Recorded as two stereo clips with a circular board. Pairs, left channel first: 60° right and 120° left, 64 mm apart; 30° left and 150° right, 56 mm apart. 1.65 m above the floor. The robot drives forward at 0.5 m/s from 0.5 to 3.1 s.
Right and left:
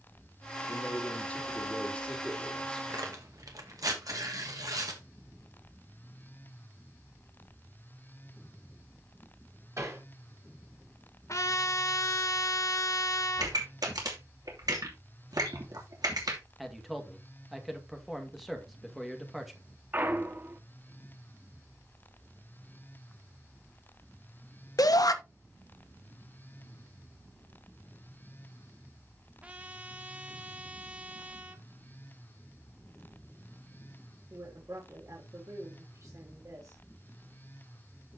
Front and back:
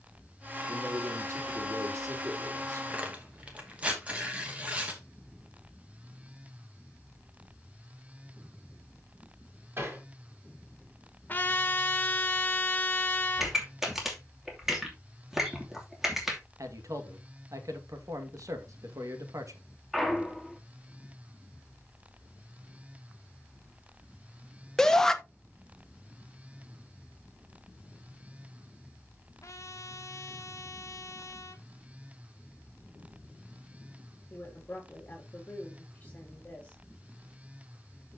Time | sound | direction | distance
0.7 | a man speaking | 125° right | 2.5 m
2.9 | tearing paper | 140° left | 2 m
9.8 | hammering | 160° left | 4 m
11.3 | a trumpet | 30° right | 1.4 m
13.4 | a pop | 125° left | 2.5 m
16.6 | a man speaking | 155° right | 2.0 m
19.9 | a clunk | 120° left | 1.2 m
24.8 | a shout | 50° right | 1.2 m
29.4 | a trumpet | 50° left | 1.1 m
34.3 | a woman speaking | 90° left | 2.5 m